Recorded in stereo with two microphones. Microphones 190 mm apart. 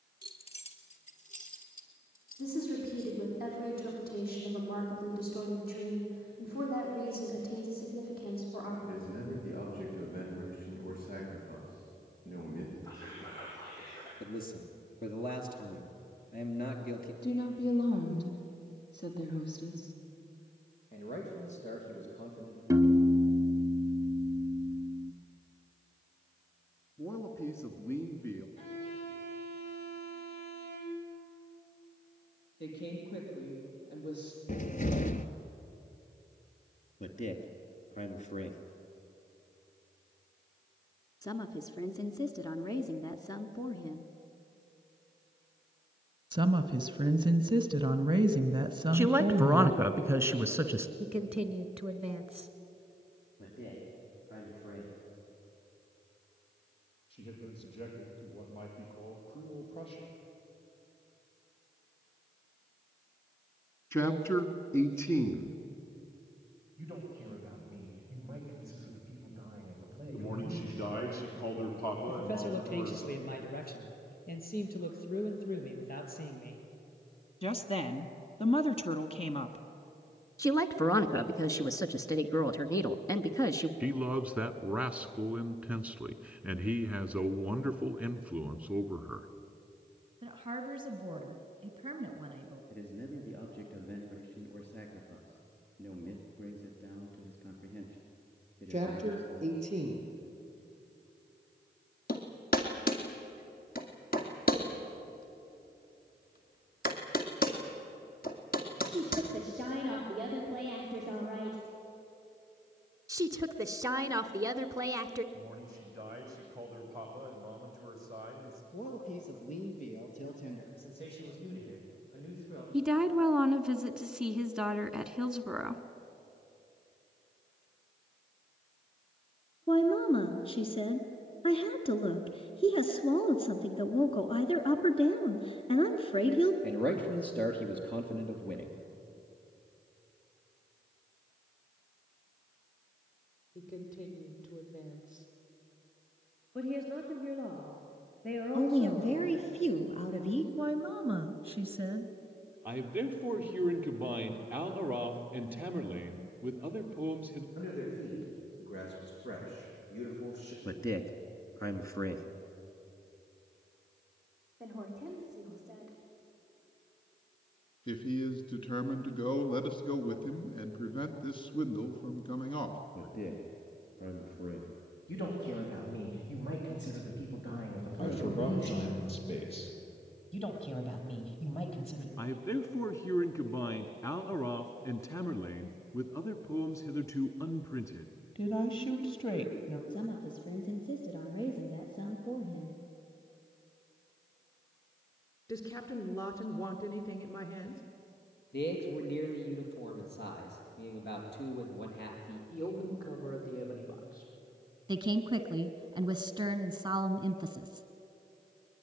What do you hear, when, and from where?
0.2 s keys jangling: 25° left (ahead or behind), 1.7 m; by 3.1 s 55° left (ahead or behind), 4 m
2.4 s a woman speaking: 60° left (ahead or behind), 7 m
8.8 s a man speaking: 50° left (ahead or behind), 8.5 m
12.8 s whispering: 20° left (ahead or behind), 5 m
14.2 s a man speaking: 55° left (ahead or behind), 3 m
17.2 s a woman speaking: 65° left (ahead or behind), 4 m
20.9 s a man speaking: 40° left (ahead or behind), 5 m
22.7 s a piano: 15° right (ahead or behind), 1.1 m
27.0 s a man speaking: 15° left (ahead or behind), 1.5 m
28.6 s a violin: 35° left (ahead or behind), 4.5 m
32.6 s a woman speaking: 70° left (ahead or behind), 5 m
34.5 s a cupboard door: 45° left (ahead or behind), 1.0 m
37.0 s a man speaking: 40° left (ahead or behind), 1.9 m
41.2 s a woman speaking: 20° left (ahead or behind), 1.2 m
46.3 s a woman speaking: 25° right (ahead or behind), 1.2 m
48.9 s a woman speaking: 15° right (ahead or behind), 1.2 m
51.0 s a woman speaking: 5° right (ahead or behind), 1.3 m
53.4 s a man speaking: 65° left (ahead or behind), 6.5 m
57.1 s a man speaking: 30° left (ahead or behind), 5.5 m
63.9 s a man speaking: 15° left (ahead or behind), 1.4 m
66.8 s a man speaking: 15° right (ahead or behind), 9.5 m
70.1 s a man speaking: 60° left (ahead or behind), 5 m
72.1 s a man speaking: 55° left (ahead or behind), 3.5 m
77.4 s a woman speaking: 35° left (ahead or behind), 1.3 m
80.4 s a woman speaking: 20° left (ahead or behind), 1.1 m
83.8 s a man speaking: 5° right (ahead or behind), 1.1 m
90.2 s a woman speaking: 30° right (ahead or behind), 1.5 m
92.7 s a man speaking: 10° left (ahead or behind), 2.5 m
98.7 s a man speaking: 35° right (ahead or behind), 5.5 m
102.1 s hammering: 55° left (ahead or behind), 2 m
108.8 s a woman speaking: centre (ahead or behind), 3.5 m
113.1 s a woman speaking: 20° right (ahead or behind), 1.1 m
115.3 s a man speaking: 20° right (ahead or behind), 6 m
118.7 s a man speaking: 45° left (ahead or behind), 3 m
120.7 s a man speaking: 30° left (ahead or behind), 7.5 m
122.7 s a woman speaking: 5° right (ahead or behind), 1.1 m
129.7 s a woman speaking: 30° left (ahead or behind), 1.5 m
136.6 s a man speaking: 10° left (ahead or behind), 3 m
143.6 s a woman speaking: 45° left (ahead or behind), 4.5 m
146.6 s a woman speaking: centre (ahead or behind), 2.5 m
148.5 s a woman speaking: 40° left (ahead or behind), 1.9 m
150.6 s a woman speaking: 10° right (ahead or behind), 1.3 m
152.7 s a man speaking: 10° right (ahead or behind), 2.5 m
157.6 s a man speaking: 75° left (ahead or behind), 8 m
160.7 s a man speaking: 20° left (ahead or behind), 1.7 m
164.6 s a woman speaking: 5° right (ahead or behind), 7 m
167.9 s a man speaking: 30° left (ahead or behind), 1.6 m
172.9 s a man speaking: 55° left (ahead or behind), 2.5 m
175.1 s a man speaking: 75° left (ahead or behind), 7.5 m
178.0 s a man speaking: 35° left (ahead or behind), 4.5 m
180.3 s a man speaking: 35° left (ahead or behind), 4.5 m
182.2 s a man speaking: 15° left (ahead or behind), 1.1 m
188.3 s a woman speaking: 25° left (ahead or behind), 3 m
189.9 s a woman speaking: 25° left (ahead or behind), 2.5 m
195.5 s a woman speaking: 20° left (ahead or behind), 1.3 m
198.5 s a man speaking: 70° left (ahead or behind), 4 m
202.5 s a man speaking: 50° left (ahead or behind), 5.5 m
204.9 s a woman speaking: 25° right (ahead or behind), 1.2 m